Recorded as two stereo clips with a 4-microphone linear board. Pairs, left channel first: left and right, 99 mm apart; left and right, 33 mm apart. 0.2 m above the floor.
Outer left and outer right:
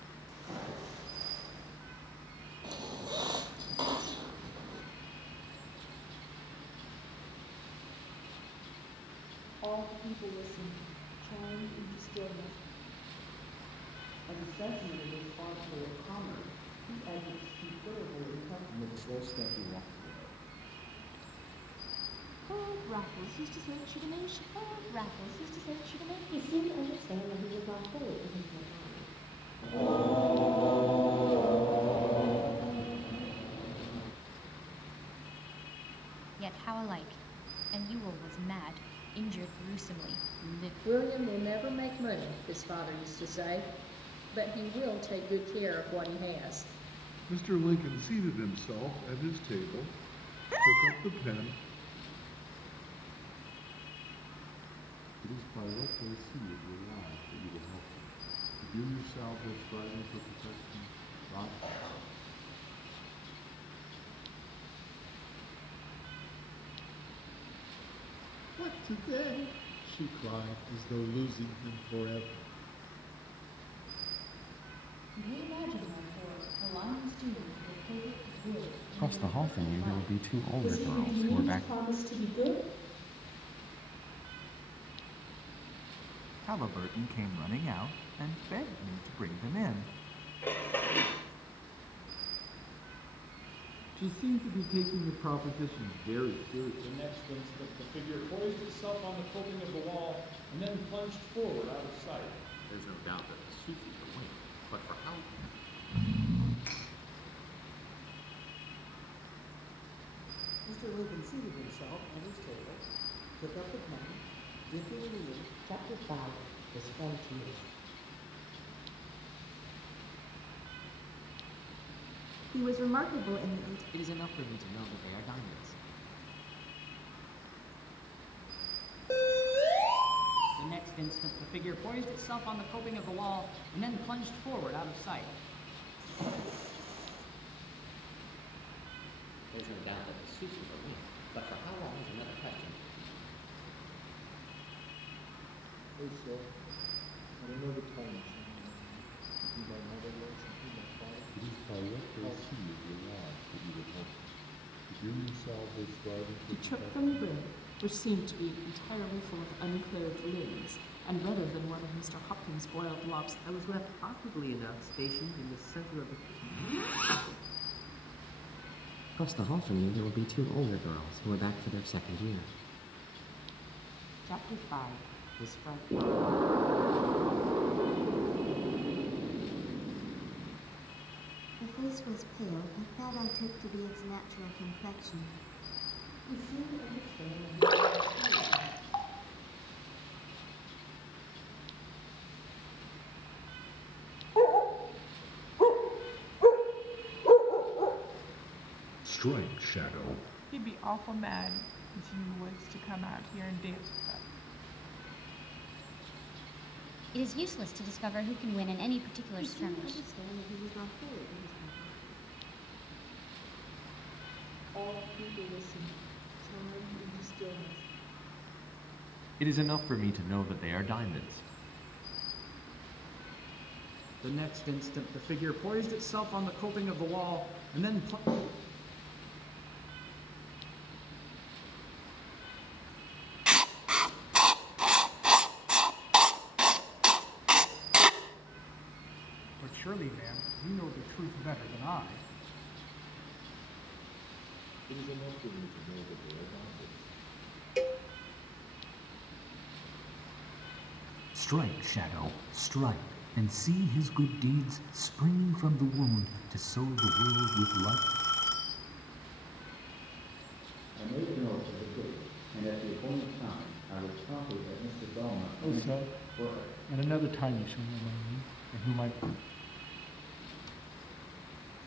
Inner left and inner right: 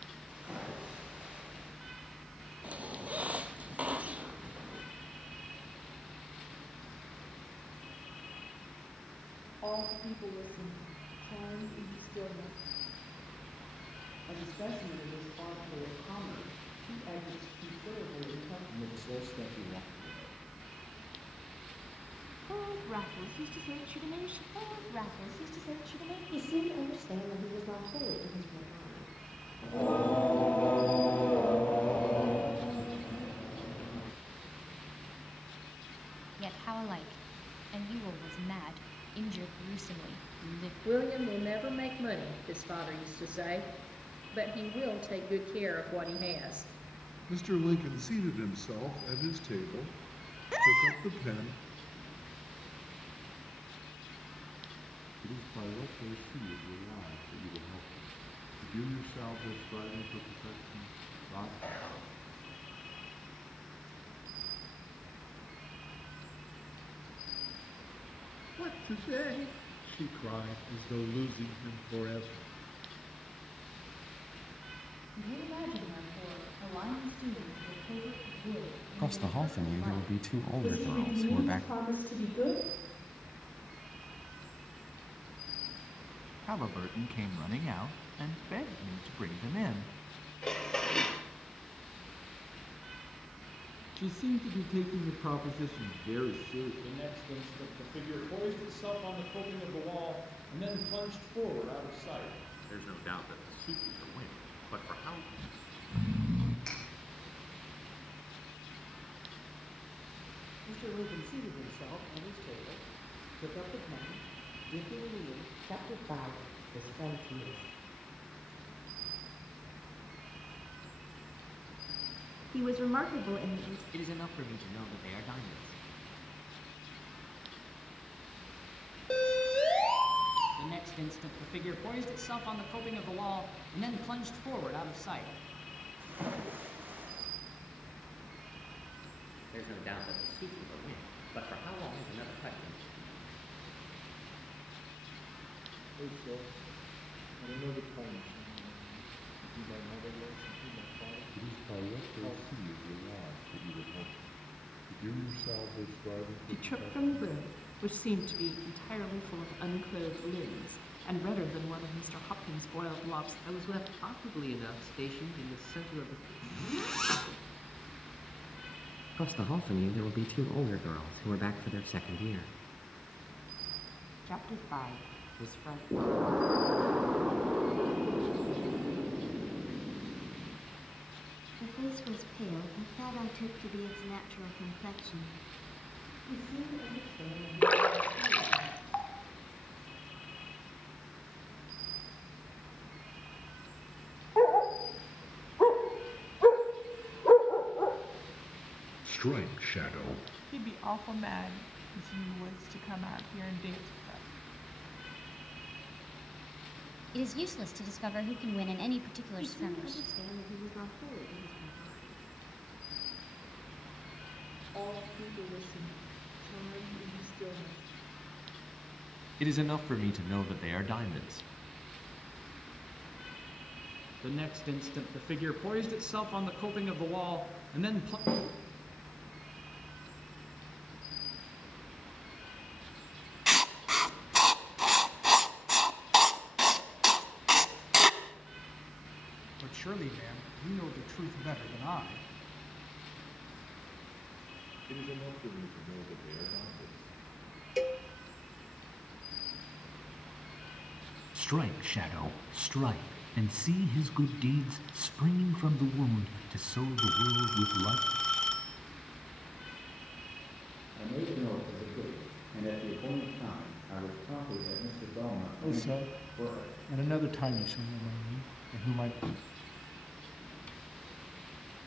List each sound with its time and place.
0.3 s a splash: 40° right (ahead or behind), 8.5 m
2.6 s a squeak: 45° right (ahead or behind), 1.4 m
9.6 s a woman speaking: 70° left (ahead or behind), 5.5 m
14.3 s a woman speaking: 15° left (ahead or behind), 6.5 m
18.7 s a man speaking: centre (ahead or behind), 6 m
22.5 s a woman speaking: 45° right (ahead or behind), 1.5 m
24.5 s a woman speaking: 5° right (ahead or behind), 1.3 m
26.3 s a woman speaking: 15° right (ahead or behind), 7 m
29.6 s singing: 60° left (ahead or behind), 3 m
36.4 s a woman speaking: 5° right (ahead or behind), 1.3 m
40.9 s a woman speaking: 40° right (ahead or behind), 3.5 m
47.3 s a man speaking: 15° left (ahead or behind), 3 m
50.5 s a baby crying: 20° right (ahead or behind), 0.7 m
55.2 s a man speaking: 50° left (ahead or behind), 2.5 m
61.6 s whispering: 65° left (ahead or behind), 8 m
68.6 s a man speaking: 55° left (ahead or behind), 2.5 m
75.2 s a woman speaking: 55° right (ahead or behind), 8.5 m
79.0 s a man speaking: 15° left (ahead or behind), 1.0 m
80.6 s a woman speaking: 70° left (ahead or behind), 9.5 m
86.5 s a man speaking: 30° right (ahead or behind), 1.2 m
90.4 s dishes clattering: 20° left (ahead or behind), 2.5 m
94.0 s a man speaking: 15° right (ahead or behind), 1.7 m
96.8 s a man speaking: 5° right (ahead or behind), 6.5 m
102.7 s a man speaking: 55° left (ahead or behind), 2.5 m
105.3 s snoring: 50° right (ahead or behind), 1.4 m
106.7 s cutlery clinking: 20° left (ahead or behind), 8.5 m
110.7 s a man speaking: 35° left (ahead or behind), 5 m
115.7 s a woman speaking: 50° right (ahead or behind), 4.5 m
122.5 s a woman speaking: 30° right (ahead or behind), 2 m
123.9 s a man speaking: 40° left (ahead or behind), 2 m
129.1 s a siren: 25° left (ahead or behind), 5.5 m; by 130.5 s 20° left (ahead or behind), 5 m
130.6 s a man speaking: 15° left (ahead or behind), 2.5 m
136.0 s a splash: 80° right, 4.5 m
139.5 s a man speaking: 70° left (ahead or behind), 4 m
146.0 s a man speaking: 50° right (ahead or behind), 5 m
151.3 s a man speaking: 45° left (ahead or behind), 3.5 m
156.5 s a woman speaking: 50° left (ahead or behind), 2 m
163.4 s a man speaking: 25° left (ahead or behind), 2 m
166.4 s a zipper: 15° left (ahead or behind), 1.4 m
169.2 s a man speaking: 55° left (ahead or behind), 1.7 m
174.3 s a woman speaking: 40° left (ahead or behind), 2 m
175.9 s an explosion: 35° right (ahead or behind), 0.7 m
181.6 s a woman speaking: 35° left (ahead or behind), 2.5 m
186.3 s a woman speaking: 30° left (ahead or behind), 7 m
187.6 s a splash: 50° left (ahead or behind), 2.0 m
194.4 s a dog barking: 80° left, 1.9 m
199.1 s a man speaking: 45° left (ahead or behind), 2.5 m
200.5 s a woman speaking: 5° right (ahead or behind), 1.3 m
207.1 s a woman speaking: 5° left (ahead or behind), 1.0 m
209.4 s a woman speaking: 30° left (ahead or behind), 2.5 m
214.7 s a woman speaking: 40° right (ahead or behind), 4 m
219.4 s a man speaking: 20° right (ahead or behind), 1.3 m
224.2 s a man speaking: 30° right (ahead or behind), 2 m
228.3 s a snare drum: 45° left (ahead or behind), 6.5 m
233.5 s writing: 10° right (ahead or behind), 0.8 m
239.6 s a man speaking: 20° left (ahead or behind), 1.6 m
244.9 s a man speaking: 60° left (ahead or behind), 4.5 m
247.8 s a cowbell: 5° right (ahead or behind), 1.3 m
251.3 s a man speaking: 35° right (ahead or behind), 1.5 m
257.0 s a phone ringing: 25° left (ahead or behind), 1.0 m
261.0 s a man speaking: 35° right (ahead or behind), 5.5 m
265.6 s a man speaking: 15° left (ahead or behind), 1.5 m
269.2 s a cupboard door: 45° left (ahead or behind), 0.7 m